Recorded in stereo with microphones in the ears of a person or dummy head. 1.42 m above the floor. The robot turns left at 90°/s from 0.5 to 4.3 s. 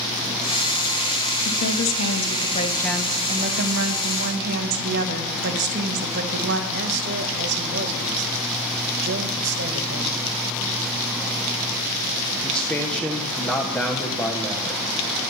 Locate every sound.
1.4 s a woman speaking: 135° left, 1.3 m; by 6.6 s 120° right, 1.3 m
6.7 s a man speaking: 65° right (ahead or behind), 1.4 m
12.4 s a man speaking: 5° left (ahead or behind), 1.1 m